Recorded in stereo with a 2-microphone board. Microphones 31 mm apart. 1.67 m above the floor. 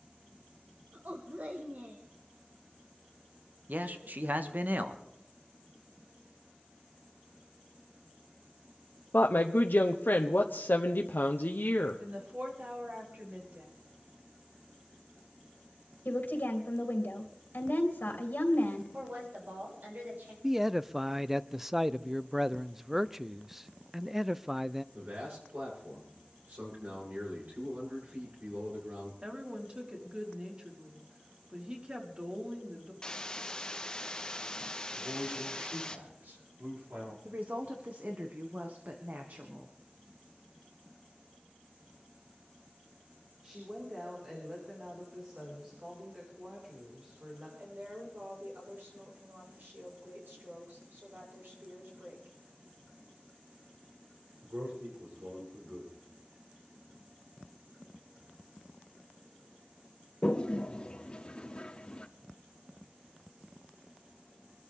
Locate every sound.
0.9 s a woman speaking: 60° right (ahead or behind), 1.4 m
3.7 s a man speaking: 65° right (ahead or behind), 1.3 m
9.1 s a woman speaking: 75° left (ahead or behind), 0.8 m
12.0 s a woman speaking: 70° right (ahead or behind), 6.5 m
16.1 s a woman speaking: 70° left (ahead or behind), 3 m
18.9 s a woman speaking: 65° right (ahead or behind), 6.5 m
20.4 s a man speaking: 10° right (ahead or behind), 0.5 m
24.9 s a man speaking: 60° right (ahead or behind), 7.5 m
29.2 s a woman speaking: 35° right (ahead or behind), 3.5 m
33.0 s a hiss: 20° left (ahead or behind), 1.1 m
35.0 s a man speaking: 60° right (ahead or behind), 6 m
37.2 s a woman speaking: 60° right (ahead or behind), 1.6 m
43.4 s a woman speaking: 25° right (ahead or behind), 4.5 m
47.6 s a woman speaking: 80° right, 9.5 m
54.4 s a man speaking: 85° right, 7 m
60.2 s a toilet flushing: 30° left (ahead or behind), 0.6 m